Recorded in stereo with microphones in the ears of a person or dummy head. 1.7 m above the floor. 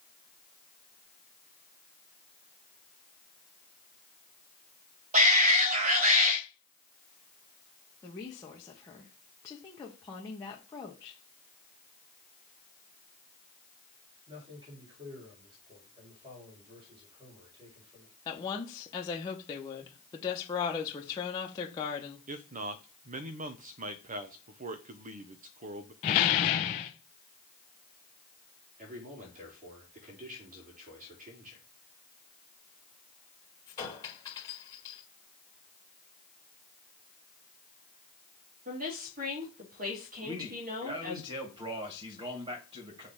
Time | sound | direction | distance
5.1 | a shout | 50° right (ahead or behind) | 0.9 m
8.0 | a woman speaking | 10° left (ahead or behind) | 1.1 m
14.3 | a man speaking | 30° right (ahead or behind) | 4.5 m
18.2 | a woman speaking | 15° left (ahead or behind) | 1.0 m
22.3 | a man speaking | 45° right (ahead or behind) | 0.9 m
26.0 | a door slam | 25° left (ahead or behind) | 0.8 m
28.8 | a man speaking | 45° right (ahead or behind) | 4 m
33.7 | a clink | 10° left (ahead or behind) | 1.8 m
38.6 | a woman speaking | 50° right (ahead or behind) | 3 m
40.2 | a man speaking | 35° right (ahead or behind) | 1.7 m